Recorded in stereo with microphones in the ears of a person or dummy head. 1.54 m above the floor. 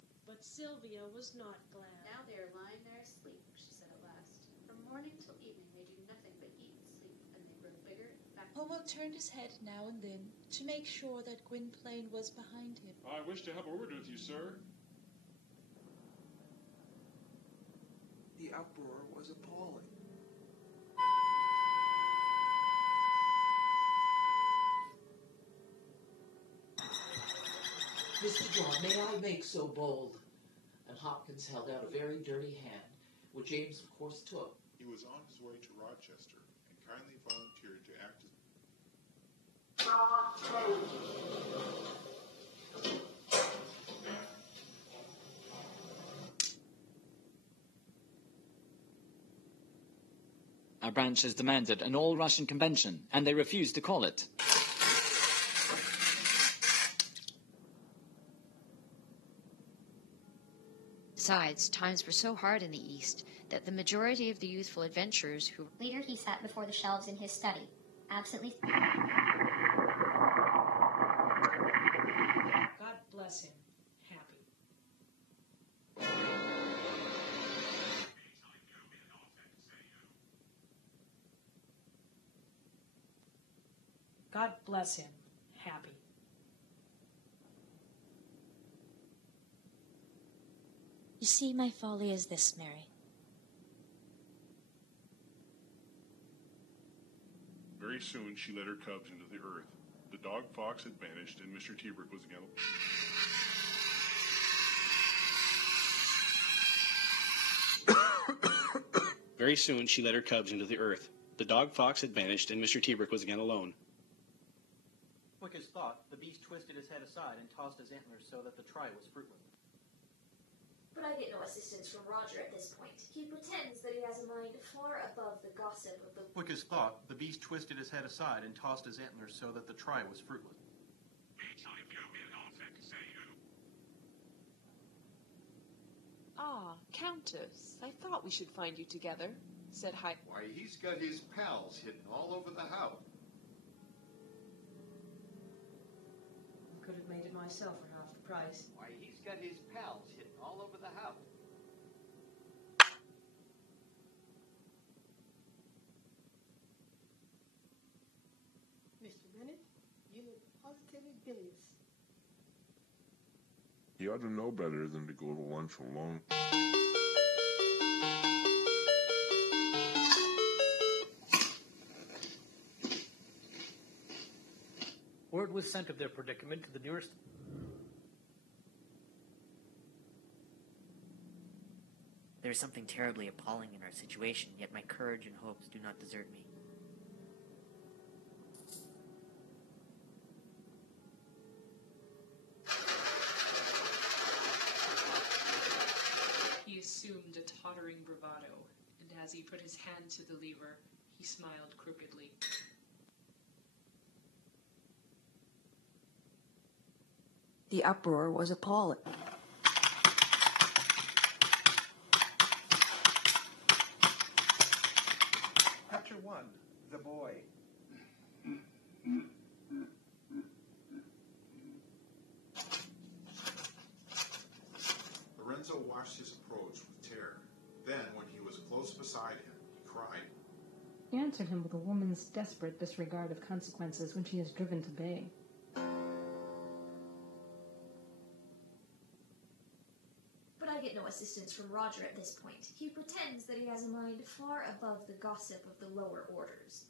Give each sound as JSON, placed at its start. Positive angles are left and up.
{"t": 0.2, "sound": "a woman speaking", "side_deg": 25, "distance_m": 4.5}
{"t": 2.0, "sound": "a woman speaking", "side_deg": 75, "distance_m": 8.0}
{"t": 8.6, "sound": "a woman speaking", "side_deg": -25, "distance_m": 1.9}
{"t": 13.0, "sound": "a man speaking", "side_deg": 5, "distance_m": 3.0}
{"t": 18.4, "sound": "a woman speaking", "side_deg": 50, "distance_m": 3.0}
{"t": 21.0, "sound": "a flute", "side_deg": -5, "distance_m": 2.0}
{"t": 26.8, "sound": "a bird", "side_deg": 75, "distance_m": 0.9}
{"t": 28.2, "sound": "a woman speaking", "side_deg": 35, "distance_m": 5.0}
{"t": 34.8, "sound": "a man speaking", "side_deg": 45, "distance_m": 4.0}
{"t": 37.3, "sound": "a bell", "side_deg": 45, "distance_m": 2.5}
{"t": 39.8, "sound": "a sliding door", "side_deg": 35, "distance_m": 3.0}
{"t": 46.4, "sound": "breaking glass", "side_deg": 45, "distance_m": 3.5}
{"t": 50.8, "sound": "a man speaking", "side_deg": 15, "distance_m": 0.6}
{"t": 54.4, "sound": "tearing paper", "side_deg": 55, "distance_m": 1.9}
{"t": 57.0, "sound": "a splash", "side_deg": 40, "distance_m": 1.1}
{"t": 61.2, "sound": "a woman speaking", "side_deg": 55, "distance_m": 0.5}
{"t": 65.8, "sound": "a woman speaking", "side_deg": -15, "distance_m": 2.5}
{"t": 68.6, "sound": "boiling", "side_deg": -60, "distance_m": 1.3}
{"t": 72.8, "sound": "a woman speaking", "side_deg": 30, "distance_m": 6.5}
{"t": 76.0, "sound": "a chime", "side_deg": 30, "distance_m": 5.5}
{"t": 78.2, "sound": "whispering", "side_deg": 80, "distance_m": 6.0}
{"t": 84.3, "sound": "a woman speaking", "side_deg": 35, "distance_m": 2.0}
{"t": 91.2, "sound": "a woman speaking", "side_deg": -25, "distance_m": 0.6}
{"t": 97.8, "sound": "a man speaking", "side_deg": -5, "distance_m": 1.2}
{"t": 102.6, "sound": "cutlery clinking", "side_deg": -20, "distance_m": 1.1}
{"t": 107.9, "sound": "a cough", "side_deg": 25, "distance_m": 0.6}
{"t": 109.4, "sound": "a man speaking", "side_deg": 45, "distance_m": 0.7}
{"t": 115.4, "sound": "a man speaking", "side_deg": 30, "distance_m": 1.9}
{"t": 121.0, "sound": "a woman speaking", "side_deg": 60, "distance_m": 5.5}
{"t": 126.3, "sound": "a man speaking", "side_deg": -75, "distance_m": 1.1}
{"t": 131.4, "sound": "whispering", "side_deg": -60, "distance_m": 0.5}
{"t": 136.4, "sound": "a woman speaking", "side_deg": 20, "distance_m": 1.0}
{"t": 140.2, "sound": "a man speaking", "side_deg": 75, "distance_m": 3.0}
{"t": 146.7, "sound": "a woman speaking", "side_deg": 75, "distance_m": 8.5}
{"t": 148.7, "sound": "a man speaking", "side_deg": 10, "distance_m": 3.0}
{"t": 152.8, "sound": "a clap", "side_deg": -5, "distance_m": 0.8}
{"t": 159.0, "sound": "a man speaking", "side_deg": 5, "distance_m": 3.5}
{"t": 164.0, "sound": "a man speaking", "side_deg": -5, "distance_m": 0.7}
{"t": 166.3, "sound": "a ringtone", "side_deg": 35, "distance_m": 1.1}
{"t": 170.0, "sound": "chewing", "side_deg": 15, "distance_m": 3.5}
{"t": 175.3, "sound": "a man speaking", "side_deg": 15, "distance_m": 1.1}
{"t": 177.2, "sound": "a whoosh", "side_deg": -10, "distance_m": 6.0}
{"t": 182.4, "sound": "a man speaking", "side_deg": -40, "distance_m": 0.7}
{"t": 188.5, "sound": "a dropped coin", "side_deg": 60, "distance_m": 4.0}
{"t": 192.7, "sound": "a rattle", "side_deg": 80, "distance_m": 4.5}
{"t": 196.7, "sound": "a woman speaking", "side_deg": 70, "distance_m": 3.5}
{"t": 202.4, "sound": "a clink", "side_deg": 40, "distance_m": 3.0}
{"t": 207.7, "sound": "a woman speaking", "side_deg": 25, "distance_m": 0.9}
{"t": 209.1, "sound": "typing on a keyboard", "side_deg": 30, "distance_m": 1.2}
{"t": 215.9, "sound": "a woman speaking", "side_deg": 10, "distance_m": 2.5}
{"t": 217.9, "sound": "laughter", "side_deg": 55, "distance_m": 4.0}
{"t": 222.6, "sound": "scissors", "side_deg": 20, "distance_m": 1.6}
{"t": 225.4, "sound": "a man speaking", "side_deg": 75, "distance_m": 6.5}
{"t": 231.1, "sound": "a woman speaking", "side_deg": -10, "distance_m": 1.4}
{"t": 235.8, "sound": "a guitar", "side_deg": 75, "distance_m": 4.0}
{"t": 240.6, "sound": "a woman speaking", "side_deg": 80, "distance_m": 2.5}